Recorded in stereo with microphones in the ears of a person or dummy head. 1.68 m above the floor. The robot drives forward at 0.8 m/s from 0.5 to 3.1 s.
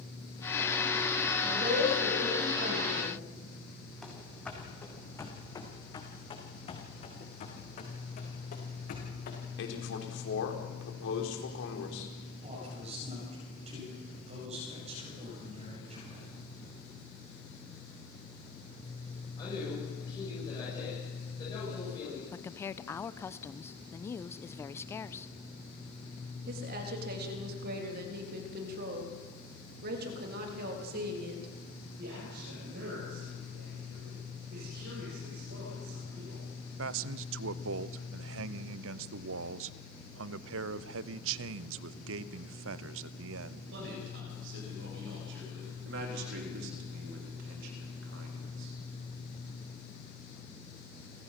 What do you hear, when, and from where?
1.4 s a woman speaking: 50° right (ahead or behind), 9.5 m; by 3.2 s 40° right (ahead or behind), 10.5 m
4.0 s running footsteps: centre (ahead or behind), 4 m; by 9.4 s 60° left (ahead or behind), 6 m
9.6 s a man speaking: 80° left, 4 m
12.4 s a man speaking: 40° right (ahead or behind), 9 m
19.4 s a man speaking: 25° left (ahead or behind), 8.5 m
22.3 s a woman speaking: 15° left (ahead or behind), 0.6 m
26.5 s a woman speaking: 55° right (ahead or behind), 3.5 m
32.0 s a man speaking: 70° right (ahead or behind), 8 m
36.8 s a man speaking: 80° right, 0.7 m
43.7 s a man speaking: 70° right (ahead or behind), 9 m
45.9 s a man speaking: 75° right (ahead or behind), 3.5 m